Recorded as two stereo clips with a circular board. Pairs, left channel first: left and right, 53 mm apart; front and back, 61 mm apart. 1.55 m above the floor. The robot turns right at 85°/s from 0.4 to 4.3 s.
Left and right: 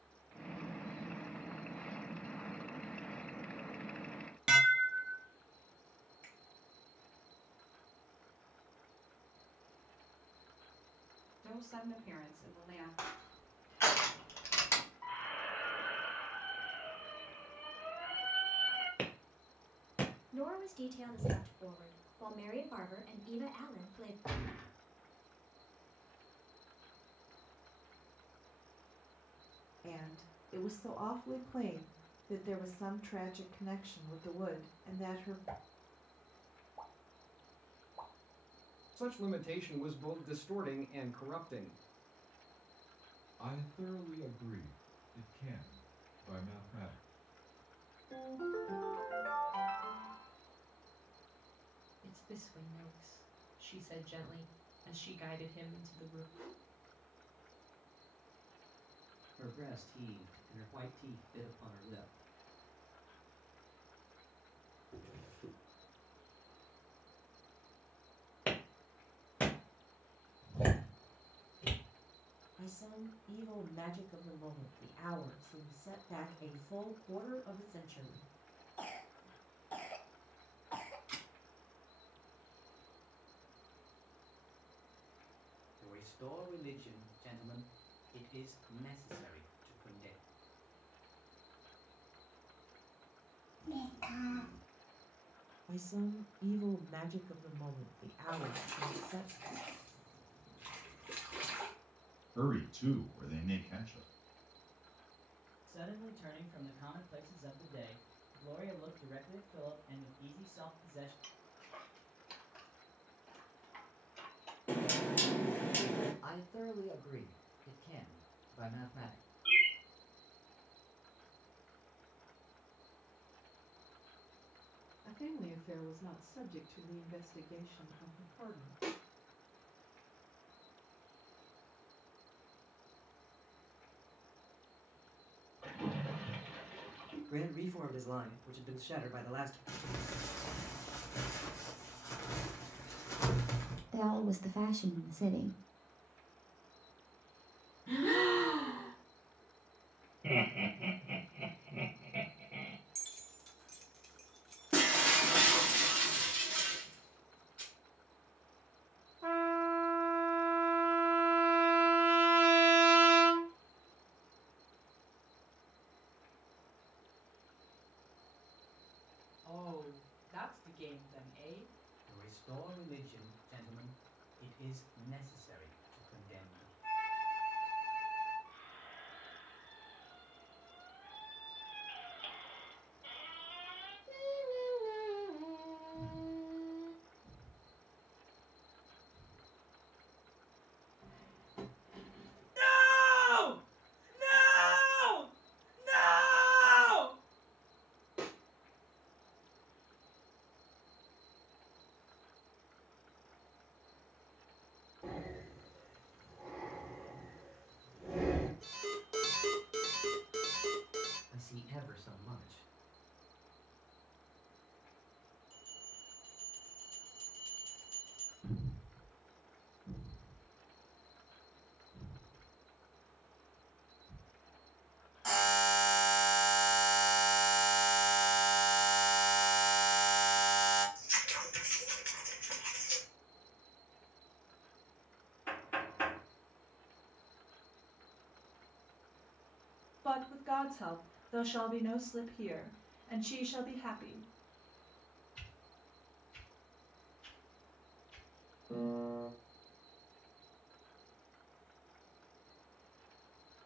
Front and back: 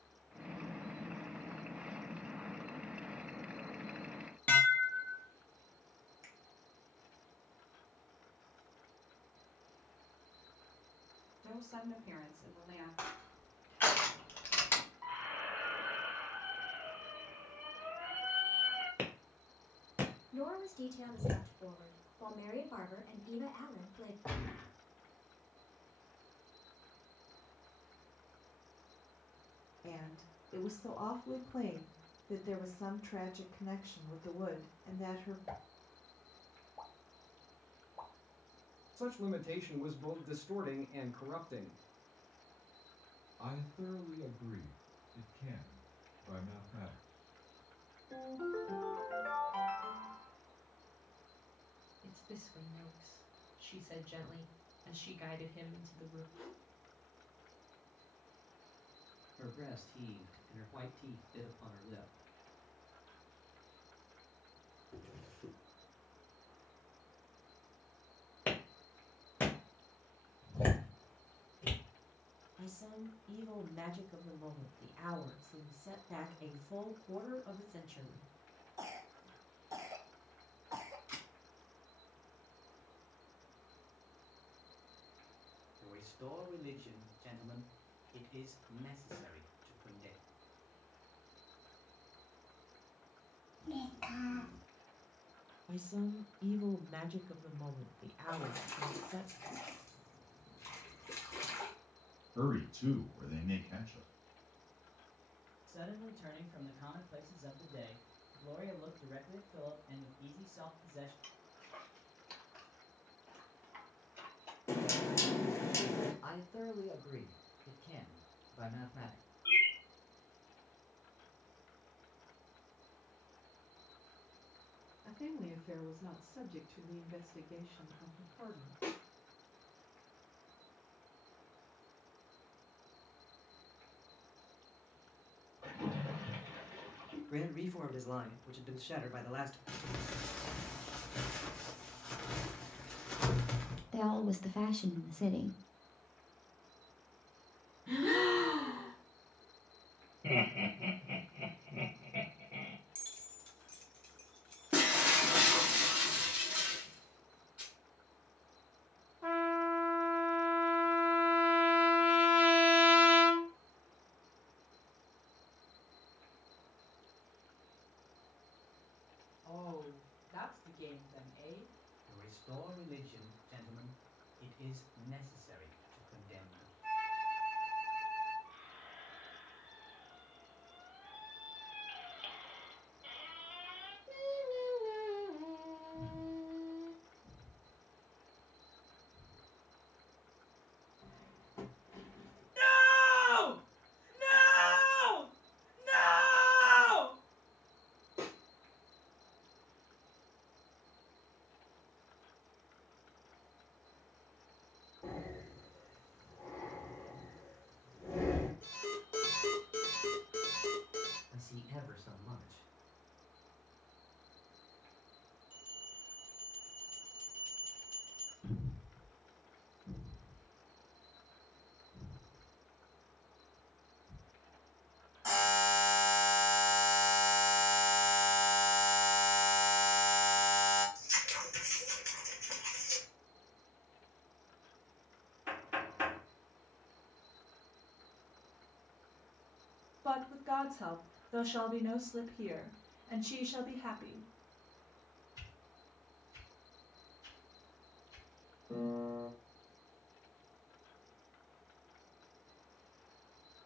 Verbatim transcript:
No sudden appearance in the land. Nor was detail a step forward, while Marion Barber and Eva Allen played. And it was so awfully plain that there was some tragic connection with the wood, and that her Such limitation was both distorting and corrupting. I thoroughly agree. It can, by mathematics. It's this way, Noakes, she said gently, as she guided him into the room. Her breast heaved, and her white teeth bit upon her lip. By some evil magic of the moment, the hour seemed set back a full quarter of a century. To restore religion, gentlemen, it is necessary to condemn. By some evil magic of the moment, the hour seemed set. Hurry, too, or they may catch us. Suddenly turning from the commonplaces of the day, Gloria looked directly at Philip and with easy self-possession. I thoroughly agree. It can, by mathematics. A family affair was not subject to the investigation of the pardon. Grant reformed his line, which had been shattered by the last. Belle was the fashion in the city. Oh, that's the game then, eh? To restore religion, gentlemen, it is necessary to condemn the... No! No! No! I see ever so much. But with God's help, there shall be no slip here, and she shall be happy.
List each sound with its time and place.
4.5 s dishes clattering: 30° right, 0.5 m
6.2 s a finger snap: 145° left, 1.2 m
11.4 s a woman speaking: 160° right, 1.3 m
13.0 s crushing: 55° left, 0.8 m
15.0 s a squeak: 130° left, 0.7 m
19.0 s a clap: 135° left, 0.7 m
20.3 s a woman speaking: 10° left, 0.8 m
24.2 s a gunshot: 35° left, 0.9 m
29.8 s a woman speaking: 25° left, 0.6 m
35.5 s a pop: 105° right, 1.6 m
39.0 s a man speaking: 165° right, 0.8 m
43.4 s a man speaking: 150° right, 1.2 m
48.1 s a ringtone: 125° left, 1.3 m
52.0 s a woman speaking: 120° right, 1.2 m
56.3 s a whoosh: 90° right, 1.8 m
59.4 s a man speaking: 70° right, 1.1 m
64.9 s a zipper: 80° right, 1.7 m
68.5 s a clap: 45° left, 0.9 m
72.6 s a woman speaking: 105° left, 1.2 m
78.8 s a cough: 150° left, 0.5 m
81.1 s a camera shutter: 165° left, 1.9 m
85.8 s a man speaking: 135° left, 1.0 m
89.1 s a snare drum: 25° right, 0.7 m
93.6 s a child speaking: 75° left, 0.9 m
95.7 s a woman speaking: 110° right, 0.5 m
98.3 s a splash: 35° right, 0.8 m
102.3 s a man speaking: 175° right, 1.7 m
105.7 s a man speaking: 135° right, 0.8 m
111.2 s footsteps: 25° right, 1.7 m; by 114.6 s 175° left, 1.9 m
114.7 s knocking: 35° left, 0.5 m
116.2 s a man speaking: 55° left, 0.6 m
119.5 s a bird: 25° left, 0.7 m
125.0 s a woman speaking: 95° left, 0.6 m
128.8 s a snare drum: 15° left, 1.2 m
135.6 s a splash: straight behind, 1.5 m
137.3 s a man speaking: 90° right, 0.9 m
139.7 s crumpling: 80° left, 0.6 m
143.9 s a woman speaking: 80° right, 0.5 m
147.9 s a gasp: 110° left, 1.6 m
150.2 s laughter: 150° right, 1.1 m
152.9 s keys jangling: 25° left, 0.7 m
154.7 s breaking glass: 130° left, 1.1 m
159.2 s a trumpet: 120° right, 0.6 m
169.4 s a woman speaking: 10° right, 1.0 m
172.1 s a man speaking: 120° left, 0.8 m
176.8 s a flute: 115° left, 1.7 m
178.4 s a squeak: 115° left, 0.8 m
184.1 s singing: 120° left, 1.3 m
185.9 s breathing: 125° right, 1.0 m
191.0 s cutlery clinking: 20° left, 1.1 m
192.6 s a scream: 60° right, 1.0 m
198.2 s a snare drum: 155° right, 1.1 m
205.0 s breathing: straight ahead, 1.1 m
208.6 s an alarm: straight ahead, 0.9 m
211.3 s a man speaking: 165° right, 1.4 m
215.5 s a bell: 140° right, 1.3 m
218.4 s breathing: 160° right, 0.6 m
225.2 s a buzzer: 170° left, 1.8 m
230.9 s scissors: 145° right, 1.3 m
235.5 s knocking: 130° left, 1.2 m
240.0 s a woman speaking: 165° left, 1.3 m
245.4 s a whoosh: 165° left, 0.9 m
248.7 s a piano: 170° left, 1.7 m